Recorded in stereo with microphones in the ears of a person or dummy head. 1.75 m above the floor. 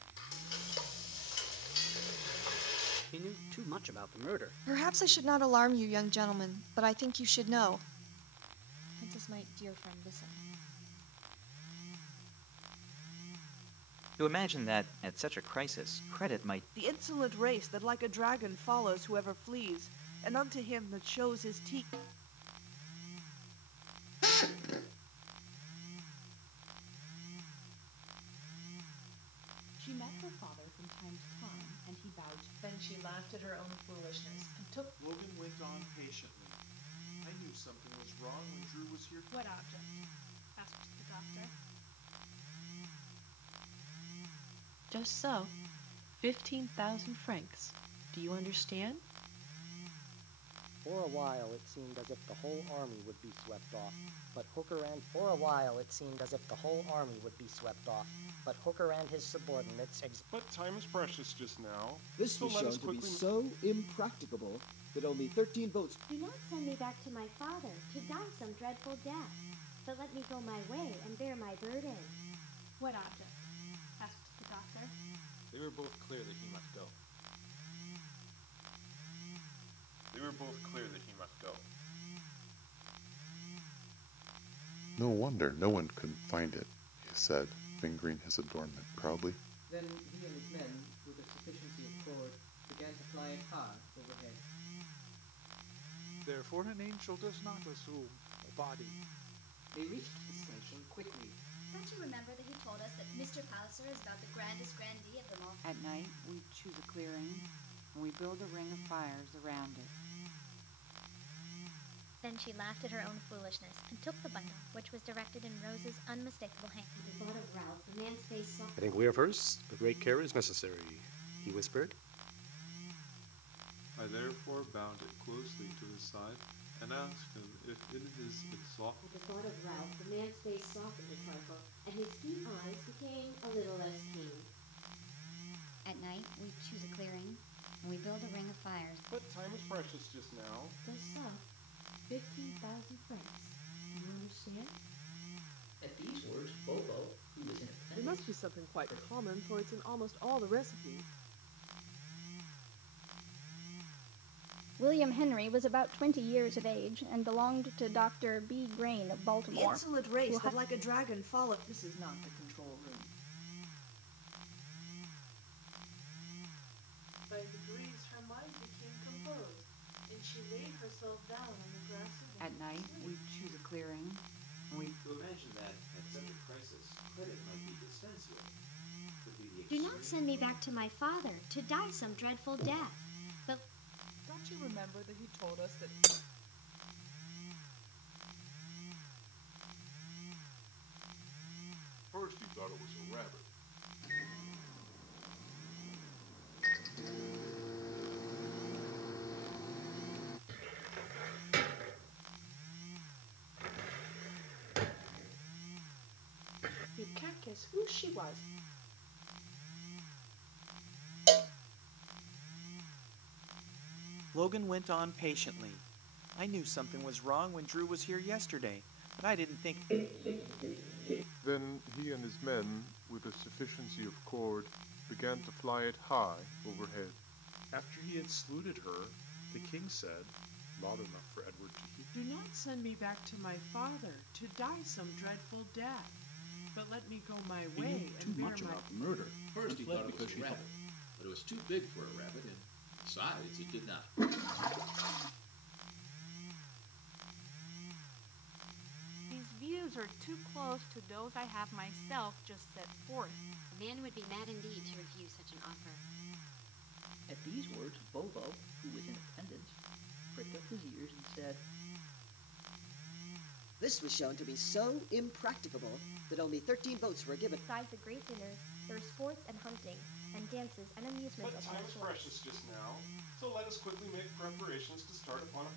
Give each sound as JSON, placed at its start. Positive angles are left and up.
{"t": 0.2, "sound": "frying", "side_deg": 70, "distance_m": 4.0}
{"t": 3.1, "sound": "a man speaking", "side_deg": -15, "distance_m": 0.6}
{"t": 4.7, "sound": "a woman speaking", "side_deg": -60, "distance_m": 0.7}
{"t": 9.0, "sound": "a woman speaking", "side_deg": -60, "distance_m": 0.7}
{"t": 14.2, "sound": "a man speaking", "side_deg": -5, "distance_m": 0.8}
{"t": 16.8, "sound": "a woman speaking", "side_deg": -30, "distance_m": 0.5}
{"t": 21.9, "sound": "a snare drum", "side_deg": -30, "distance_m": 1.1}
{"t": 24.2, "sound": "a drill", "side_deg": 80, "distance_m": 2.5}
{"t": 29.8, "sound": "a woman speaking", "side_deg": 35, "distance_m": 2.5}
{"t": 32.6, "sound": "a woman speaking", "side_deg": 30, "distance_m": 8.5}
{"t": 35.0, "sound": "a man speaking", "side_deg": 70, "distance_m": 4.5}
{"t": 39.3, "sound": "a woman speaking", "side_deg": 65, "distance_m": 1.8}
{"t": 44.9, "sound": "a woman speaking", "side_deg": -15, "distance_m": 1.0}
{"t": 50.9, "sound": "a man speaking", "side_deg": -20, "distance_m": 0.5}
{"t": 55.1, "sound": "a man speaking", "side_deg": -75, "distance_m": 0.9}
{"t": 60.3, "sound": "a man speaking", "side_deg": -35, "distance_m": 0.9}
{"t": 62.2, "sound": "a man speaking", "side_deg": 40, "distance_m": 0.7}
{"t": 66.1, "sound": "a woman speaking", "side_deg": 0, "distance_m": 2.5}
{"t": 72.8, "sound": "a woman speaking", "side_deg": 80, "distance_m": 1.6}
{"t": 75.5, "sound": "a man speaking", "side_deg": 30, "distance_m": 1.3}
{"t": 80.1, "sound": "a man speaking", "side_deg": -15, "distance_m": 3.5}
{"t": 85.0, "sound": "a man speaking", "side_deg": 15, "distance_m": 0.5}
{"t": 89.7, "sound": "a man speaking", "side_deg": 65, "distance_m": 3.5}
{"t": 96.3, "sound": "a man speaking", "side_deg": -70, "distance_m": 0.6}
{"t": 99.7, "sound": "a man speaking", "side_deg": 10, "distance_m": 4.5}
{"t": 101.7, "sound": "a woman speaking", "side_deg": 75, "distance_m": 6.0}
{"t": 105.6, "sound": "a woman speaking", "side_deg": -40, "distance_m": 1.4}
{"t": 112.2, "sound": "a woman speaking", "side_deg": -10, "distance_m": 1.1}
{"t": 117.0, "sound": "a woman speaking", "side_deg": 55, "distance_m": 5.0}
{"t": 118.8, "sound": "a man speaking", "side_deg": -60, "distance_m": 0.7}
{"t": 124.0, "sound": "a man speaking", "side_deg": 85, "distance_m": 2.5}
{"t": 129.0, "sound": "a woman speaking", "side_deg": 85, "distance_m": 4.5}
{"t": 135.8, "sound": "a woman speaking", "side_deg": 50, "distance_m": 1.9}
{"t": 139.1, "sound": "a man speaking", "side_deg": -15, "distance_m": 2.5}
{"t": 140.8, "sound": "a woman speaking", "side_deg": 60, "distance_m": 3.0}
{"t": 145.8, "sound": "a man speaking", "side_deg": 75, "distance_m": 6.5}
{"t": 148.0, "sound": "a woman speaking", "side_deg": -80, "distance_m": 0.6}
{"t": 154.8, "sound": "a woman speaking", "side_deg": -45, "distance_m": 0.6}
{"t": 159.5, "sound": "a woman speaking", "side_deg": 50, "distance_m": 1.9}
{"t": 161.7, "sound": "a woman speaking", "side_deg": 0, "distance_m": 3.0}
{"t": 167.3, "sound": "a woman speaking", "side_deg": 85, "distance_m": 9.5}
{"t": 172.4, "sound": "a woman speaking", "side_deg": 10, "distance_m": 3.5}
{"t": 175.0, "sound": "a man speaking", "side_deg": 80, "distance_m": 7.0}
{"t": 179.7, "sound": "a woman speaking", "side_deg": 85, "distance_m": 1.5}
{"t": 182.6, "sound": "breathing", "side_deg": 75, "distance_m": 7.0}
{"t": 184.3, "sound": "a woman speaking", "side_deg": -50, "distance_m": 2.0}
{"t": 186.0, "sound": "breaking glass", "side_deg": -40, "distance_m": 2.5}
{"t": 192.1, "sound": "a man speaking", "side_deg": 25, "distance_m": 6.0}
{"t": 194.0, "sound": "a microwave", "side_deg": 20, "distance_m": 0.5}
{"t": 200.5, "sound": "a cupboard door", "side_deg": -50, "distance_m": 0.7}
{"t": 207.0, "sound": "a woman speaking", "side_deg": 25, "distance_m": 5.0}
{"t": 211.3, "sound": "a cowbell", "side_deg": -55, "distance_m": 0.5}
{"t": 214.3, "sound": "a man speaking", "side_deg": -40, "distance_m": 0.8}
{"t": 219.9, "sound": "laughter", "side_deg": -5, "distance_m": 0.6}
{"t": 221.4, "sound": "a man speaking", "side_deg": 20, "distance_m": 0.7}
{"t": 227.7, "sound": "a man speaking", "side_deg": 55, "distance_m": 1.2}
{"t": 232.1, "sound": "a woman speaking", "side_deg": 80, "distance_m": 1.6}
{"t": 237.8, "sound": "a man speaking", "side_deg": 40, "distance_m": 1.4}
{"t": 239.6, "sound": "a man speaking", "side_deg": 55, "distance_m": 3.5}
{"t": 244.2, "sound": "a toilet flushing", "side_deg": 20, "distance_m": 1.7}
{"t": 249.3, "sound": "a woman speaking", "side_deg": -10, "distance_m": 1.1}
{"t": 253.7, "sound": "a woman speaking", "side_deg": -5, "distance_m": 2.5}
{"t": 257.3, "sound": "a man speaking", "side_deg": 0, "distance_m": 2.0}
{"t": 263.8, "sound": "a man speaking", "side_deg": 45, "distance_m": 0.9}
{"t": 267.7, "sound": "a woman speaking", "side_deg": -5, "distance_m": 2.0}
{"t": 271.4, "sound": "a man speaking", "side_deg": 45, "distance_m": 9.5}